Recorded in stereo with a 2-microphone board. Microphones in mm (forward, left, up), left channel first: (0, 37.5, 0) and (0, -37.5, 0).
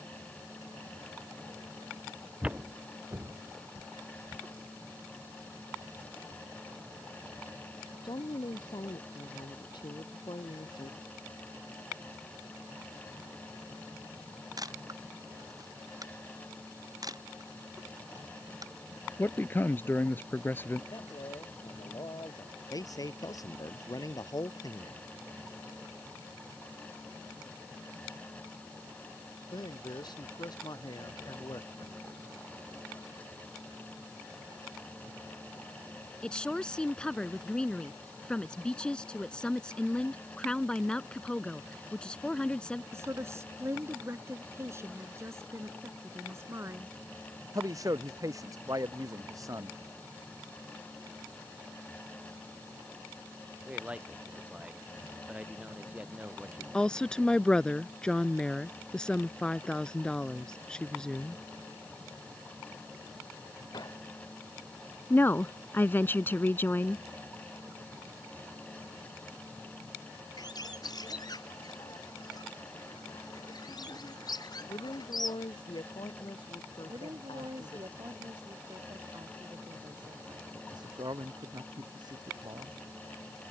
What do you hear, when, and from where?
2.4 s footsteps: 15° right (ahead or behind); by 6.2 s 85° right
8.0 s a woman speaking: 75° left (ahead or behind)
14.6 s a camera shutter: 55° right (ahead or behind)
19.2 s a man speaking: 25° left (ahead or behind)
20.9 s a man speaking: 70° left (ahead or behind)
22.7 s a man speaking: 55° left (ahead or behind)
29.5 s a man speaking: 65° left (ahead or behind)
36.2 s a woman speaking: 10° left (ahead or behind)
42.9 s a woman speaking: 35° right (ahead or behind)
47.5 s a man speaking: 50° right (ahead or behind)
53.7 s a man speaking: 15° right (ahead or behind)
56.7 s a woman speaking: 10° left (ahead or behind)
63.7 s a gunshot: 65° left (ahead or behind)
65.1 s a woman speaking: 30° left (ahead or behind)
70.4 s a bird: 60° left (ahead or behind)
74.7 s a woman speaking: 80° left
76.9 s a woman speaking: 65° right (ahead or behind)
80.5 s a man speaking: 70° right (ahead or behind)